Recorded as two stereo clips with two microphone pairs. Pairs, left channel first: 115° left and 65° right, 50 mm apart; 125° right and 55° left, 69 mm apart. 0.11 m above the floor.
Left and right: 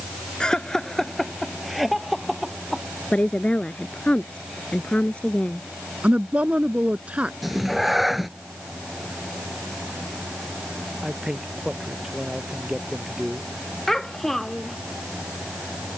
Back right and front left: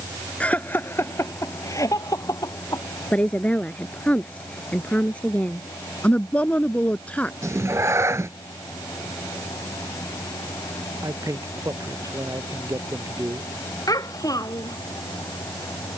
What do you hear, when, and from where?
0.4 s laughter: 175° left; by 2.8 s 145° right
3.1 s a woman speaking: 175° left
6.0 s a woman speaking: 85° right
7.4 s a cat meowing: 25° left
11.0 s a man speaking: 15° left
13.9 s a child speaking: 155° right